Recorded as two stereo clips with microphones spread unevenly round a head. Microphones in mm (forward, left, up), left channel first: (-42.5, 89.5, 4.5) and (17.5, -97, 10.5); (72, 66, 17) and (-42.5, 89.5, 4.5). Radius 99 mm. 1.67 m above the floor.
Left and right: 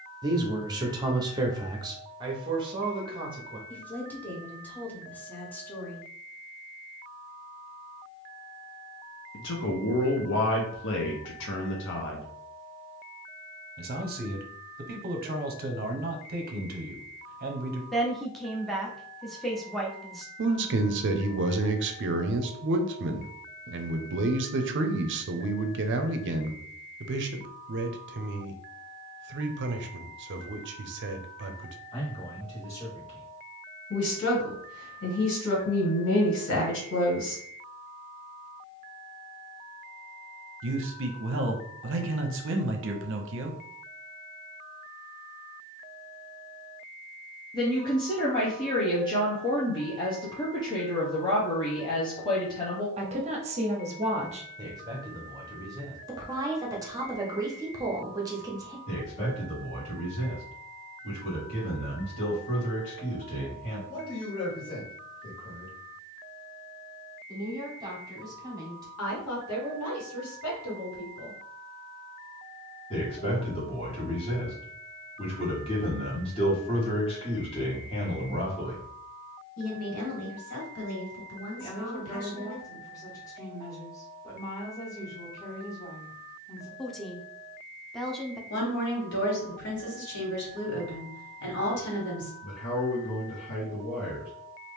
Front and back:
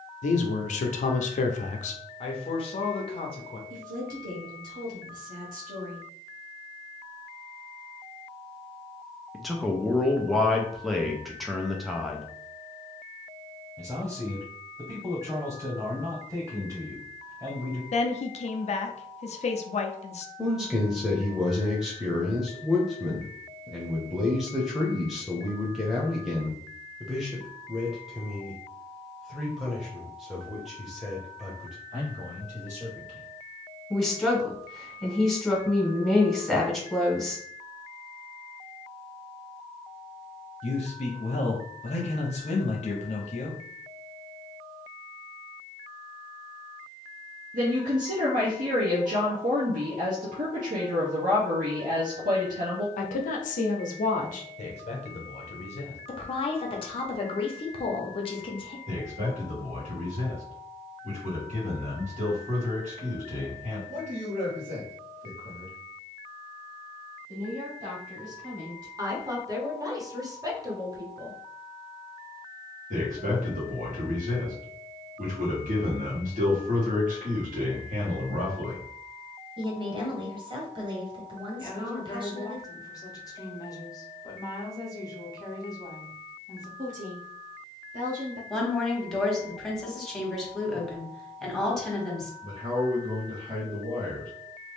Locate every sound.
0.2 s a man speaking: straight ahead, 0.7 m
2.2 s a man speaking: 10° right, 0.7 m
3.7 s a woman speaking: 170° right, 1.1 m
9.3 s a man speaking: 75° left, 0.6 m
13.8 s a man speaking: 115° right, 0.7 m
17.9 s a woman speaking: 20° left, 0.6 m
20.4 s a man speaking: 100° right, 0.5 m
27.0 s a man speaking: 100° right, 0.5 m
31.9 s a man speaking: 165° left, 1.8 m
33.9 s a woman speaking: 75° left, 1.8 m
40.6 s a man speaking: 50° right, 0.6 m
47.5 s a woman speaking: 175° left, 0.7 m
53.0 s a woman speaking: 10° right, 0.7 m
54.6 s a man speaking: 5° right, 1.0 m
56.1 s a woman speaking: 5° right, 0.8 m
58.9 s a man speaking: 165° left, 1.9 m
63.9 s a man speaking: 175° left, 1.7 m
67.3 s a woman speaking: 145° right, 1.4 m
69.0 s a woman speaking: 110° left, 1.3 m
72.9 s a man speaking: 170° left, 1.5 m
79.6 s a woman speaking: 120° left, 1.5 m
81.6 s a woman speaking: 35° left, 0.9 m
86.8 s a woman speaking: 165° right, 0.7 m
88.5 s a woman speaking: 75° left, 1.6 m
92.4 s a man speaking: 125° left, 1.0 m